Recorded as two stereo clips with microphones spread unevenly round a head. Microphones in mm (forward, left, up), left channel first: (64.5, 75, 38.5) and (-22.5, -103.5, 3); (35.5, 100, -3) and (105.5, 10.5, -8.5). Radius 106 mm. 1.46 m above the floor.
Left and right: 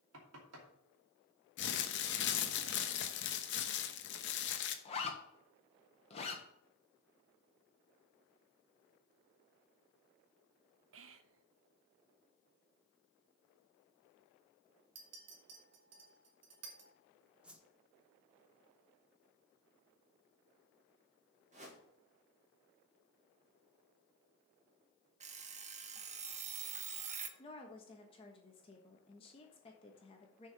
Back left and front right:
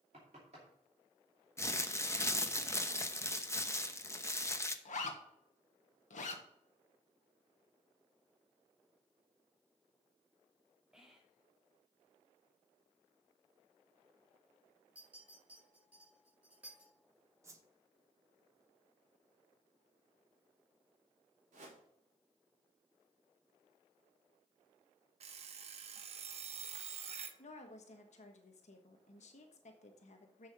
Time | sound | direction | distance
0.1 | knocking | 110° right | 2.5 m
1.6 | crumpling | 65° left | 1.0 m
4.8 | a zipper | 130° left | 1.5 m
10.9 | whispering | 140° right | 0.9 m
14.9 | a clink | 135° right | 2 m
17.4 | a whoosh | 15° right | 1.1 m
21.5 | a whoosh | 60° right | 3 m
25.2 | an alarm clock | 55° right | 0.9 m
27.4 | a woman speaking | 125° left | 1.3 m